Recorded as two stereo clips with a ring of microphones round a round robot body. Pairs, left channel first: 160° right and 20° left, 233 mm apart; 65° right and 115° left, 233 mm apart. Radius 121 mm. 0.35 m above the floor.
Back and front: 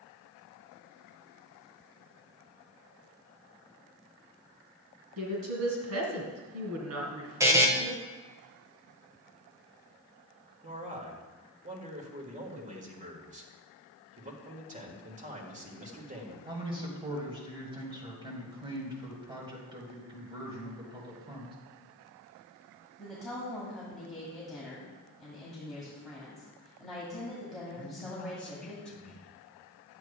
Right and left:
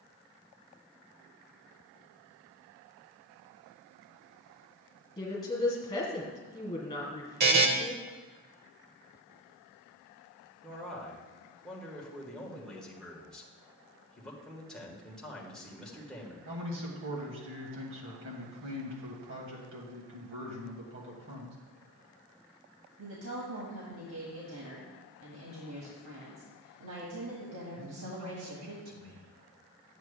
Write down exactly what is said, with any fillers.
Give it to this peasant. He would not refuse you. Nor I. Wonder if we're the only lazy birds. He looked from the tent in time to see Mister Damon. How many supporters do you think, sir, can be claimed for the project of the conversion of the public funds? The telephone company gave me a dinner, and engineers of France, and I attended the dinner Who celebrating the... Speak to me.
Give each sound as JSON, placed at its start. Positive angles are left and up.
{"t": 5.2, "sound": "a woman speaking", "azimuth_deg": 5, "distance_m": 3.0}
{"t": 7.4, "sound": "a buzzer", "azimuth_deg": 95, "distance_m": 1.0}
{"t": 10.6, "sound": "a man speaking", "azimuth_deg": 15, "distance_m": 1.6}
{"t": 16.4, "sound": "a man speaking", "azimuth_deg": 90, "distance_m": 2.5}
{"t": 23.0, "sound": "a woman speaking", "azimuth_deg": 115, "distance_m": 1.9}
{"t": 27.8, "sound": "a man speaking", "azimuth_deg": 120, "distance_m": 2.5}